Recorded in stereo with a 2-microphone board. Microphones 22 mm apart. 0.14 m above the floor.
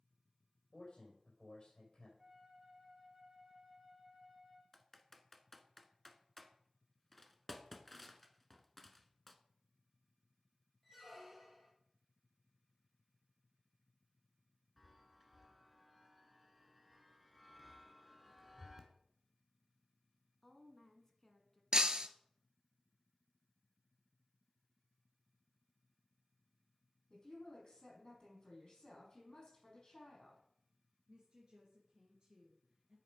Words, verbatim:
Fortune, of course, had come. All man's character. If you will accept nothing for yourself, you must for the child. Mister Joseph came too, and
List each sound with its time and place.
0.7 s a man speaking: 45° left (ahead or behind), 5.5 m
2.2 s a flute: 25° right (ahead or behind), 4 m
4.7 s typing on a keyboard: 10° left (ahead or behind), 0.8 m
10.8 s a squeak: 10° right (ahead or behind), 2.5 m
14.8 s a chime: 5° right (ahead or behind), 1.5 m
20.4 s a woman speaking: 15° left (ahead or behind), 1.1 m
21.7 s breaking glass: 45° right (ahead or behind), 0.6 m
27.1 s a woman speaking: 35° left (ahead or behind), 4.5 m
31.1 s a woman speaking: 35° right (ahead or behind), 1.9 m